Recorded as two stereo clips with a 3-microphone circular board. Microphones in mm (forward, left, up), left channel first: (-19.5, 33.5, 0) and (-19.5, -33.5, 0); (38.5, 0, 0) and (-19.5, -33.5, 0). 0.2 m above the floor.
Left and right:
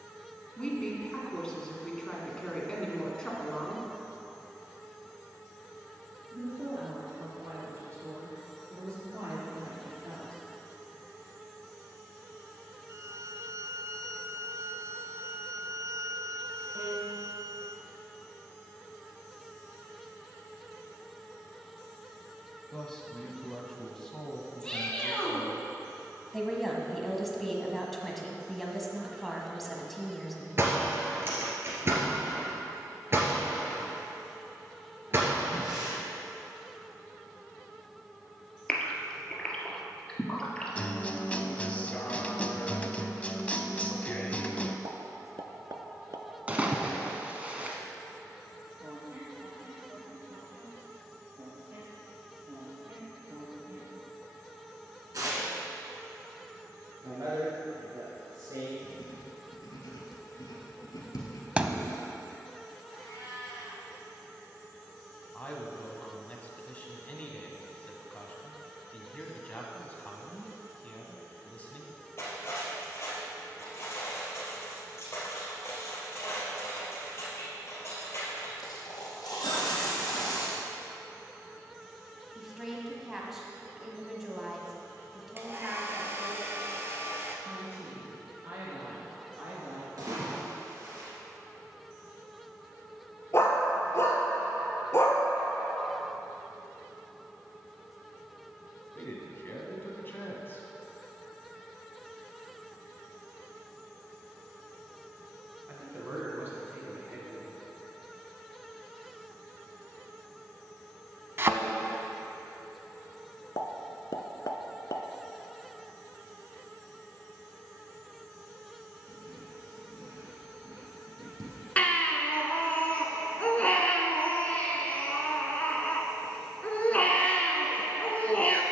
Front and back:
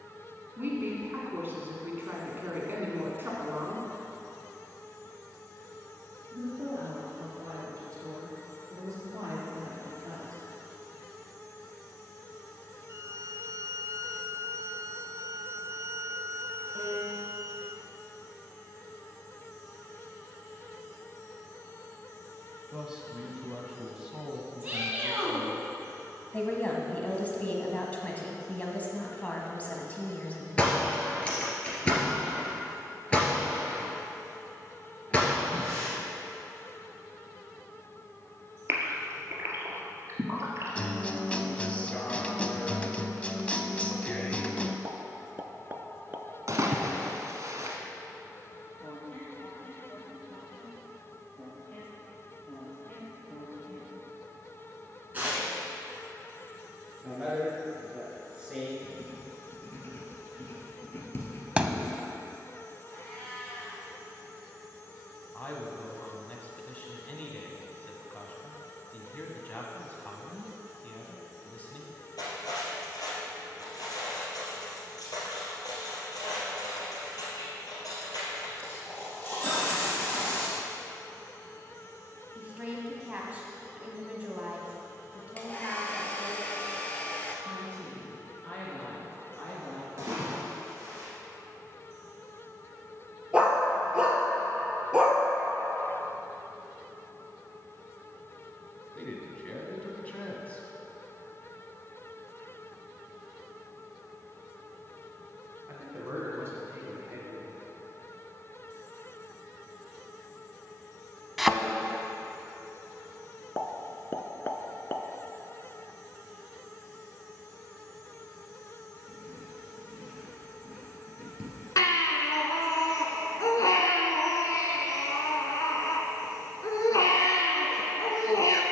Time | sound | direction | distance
0.6 | a woman speaking | 165° left | 1.8 m
6.3 | a woman speaking | 125° right | 3.5 m
12.9 | a violin | 120° right | 0.6 m
16.8 | a piano | 105° right | 2.5 m
22.7 | a man speaking | 155° left | 1.0 m
24.6 | a shout | 160° left | 1.5 m
26.3 | a woman speaking | straight ahead | 1.2 m
30.6 | a door slam | 40° right | 2 m
35.5 | breathing | 105° right | 3 m
38.7 | a gasp | 165° left | 1.5 m
40.8 | a guitar | 60° left | 0.5 m
44.9 | a pop | 95° right | 0.6 m
46.5 | a splash | 150° right | 1.0 m
48.8 | a squeak | 35° right | 2.5 m
55.1 | tearing paper | 90° right | 2.5 m
57.0 | a man speaking | 75° right | 3.5 m
58.8 | writing | 80° left | 1.5 m
61.6 | a thud | 120° right | 0.6 m
62.9 | a cat meowing | 100° left | 2.5 m
65.3 | a man speaking | 55° left | 1.1 m
72.2 | cutlery clinking | 40° left | 2.5 m
78.6 | a dropped coin | 95° left | 3 m
82.3 | a woman speaking | 165° right | 1.3 m
85.4 | a hair dryer | 35° right | 1.0 m
87.5 | a woman speaking | 35° right | 3 m
90.0 | a splash | 110° right | 3 m
93.3 | a dog barking | 135° left | 1.9 m
99.0 | a man speaking | 80° left | 1.3 m
105.7 | a man speaking | 125° right | 1.9 m
111.4 | a thud | 65° right | 0.6 m
113.6 | a pop | 80° left | 0.5 m
119.1 | writing | 75° right | 2.5 m
121.8 | a baby crying | 25° left | 0.9 m